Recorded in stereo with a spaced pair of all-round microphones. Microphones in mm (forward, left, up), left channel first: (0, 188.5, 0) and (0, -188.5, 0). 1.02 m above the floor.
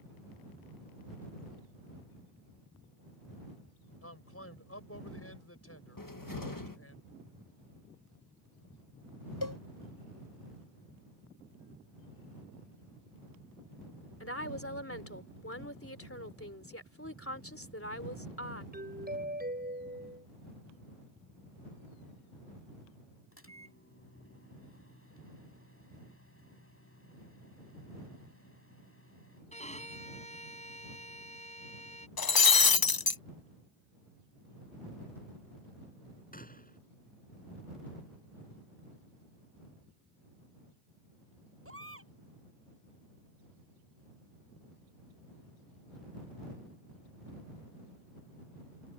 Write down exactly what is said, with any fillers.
Tom climbed up over the end of the tender and And I was elemental, one with the eternal things, yet fully conscious that I was I.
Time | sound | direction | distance
4.0 | a man speaking | 35° left (ahead or behind) | ?
6.0 | a cupboard door | 60° left (ahead or behind) | ?
9.4 | a cowbell | 85° left | ?
14.2 | a woman speaking | 35° left (ahead or behind) | ?
18.7 | a doorbell | 25° right (ahead or behind) | ?
23.3 | a microwave | 35° left (ahead or behind) | ?
29.5 | a violin | 20° left (ahead or behind) | ?
32.2 | breaking glass | 65° left (ahead or behind) | ?
36.3 | a gunshot | 20° left (ahead or behind) | ?
41.6 | a baby crying | 35° right (ahead or behind) | ?